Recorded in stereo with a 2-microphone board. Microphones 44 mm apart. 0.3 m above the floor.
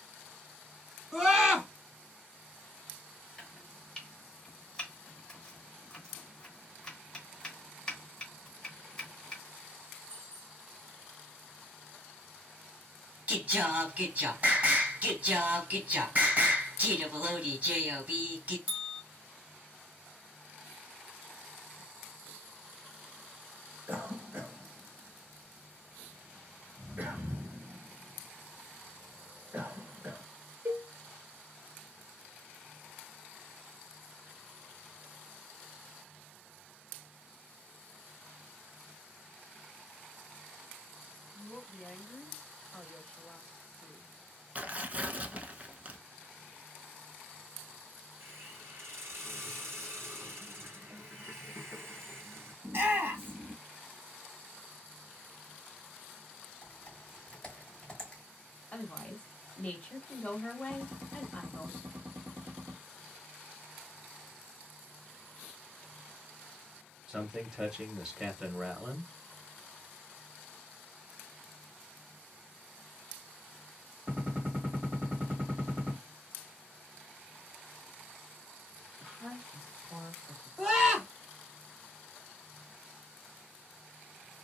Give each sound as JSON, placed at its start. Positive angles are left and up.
{"t": 1.1, "sound": "a scream", "side_deg": -10, "distance_m": 1.7}
{"t": 3.4, "sound": "chopping", "side_deg": 15, "distance_m": 0.9}
{"t": 10.0, "sound": "keys jangling", "side_deg": 20, "distance_m": 0.6}
{"t": 13.3, "sound": "singing", "side_deg": -35, "distance_m": 1.9}
{"t": 18.7, "sound": "a bell", "side_deg": -35, "distance_m": 1.8}
{"t": 23.9, "sound": "a cough", "side_deg": -45, "distance_m": 1.4}
{"t": 30.6, "sound": "a cowbell", "side_deg": -55, "distance_m": 0.9}
{"t": 41.4, "sound": "a woman speaking", "side_deg": 20, "distance_m": 0.9}
{"t": 44.5, "sound": "tearing paper", "side_deg": -35, "distance_m": 0.5}
{"t": 48.2, "sound": "a hiss", "side_deg": -75, "distance_m": 1.5}
{"t": 52.6, "sound": "a shout", "side_deg": -50, "distance_m": 1.9}
{"t": 56.6, "sound": "typing on a keyboard", "side_deg": 15, "distance_m": 1.5}
{"t": 58.7, "sound": "a woman speaking", "side_deg": 25, "distance_m": 1.0}
{"t": 60.7, "sound": "a gunshot", "side_deg": -85, "distance_m": 1.1}
{"t": 67.1, "sound": "a man speaking", "side_deg": -15, "distance_m": 1.0}
{"t": 74.1, "sound": "a gunshot", "side_deg": -30, "distance_m": 1.6}
{"t": 79.0, "sound": "a woman speaking", "side_deg": -30, "distance_m": 1.2}
{"t": 80.6, "sound": "a scream", "side_deg": -15, "distance_m": 1.4}